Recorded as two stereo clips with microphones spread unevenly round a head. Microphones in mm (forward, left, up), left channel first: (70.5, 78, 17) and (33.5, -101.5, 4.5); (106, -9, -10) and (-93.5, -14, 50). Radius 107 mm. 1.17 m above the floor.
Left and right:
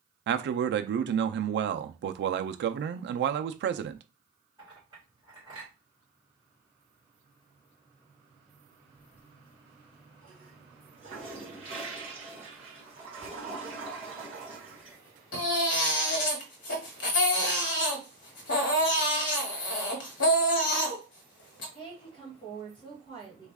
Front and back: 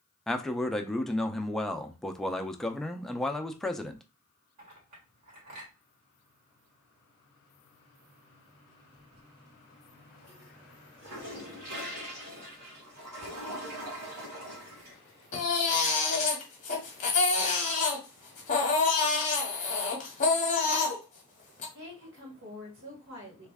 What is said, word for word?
Afterward, I grew to know him well, both while I was governor and while I was president. Kay can come forward so quietly.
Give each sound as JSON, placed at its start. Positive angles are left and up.
{"t": 0.3, "sound": "a man speaking", "azimuth_deg": -80, "distance_m": 0.5}
{"t": 4.6, "sound": "a clink", "azimuth_deg": -175, "distance_m": 1.9}
{"t": 9.0, "sound": "a toilet flushing", "azimuth_deg": -165, "distance_m": 1.8}
{"t": 15.3, "sound": "a baby crying", "azimuth_deg": 65, "distance_m": 1.1}
{"t": 21.8, "sound": "a woman speaking", "azimuth_deg": 150, "distance_m": 1.6}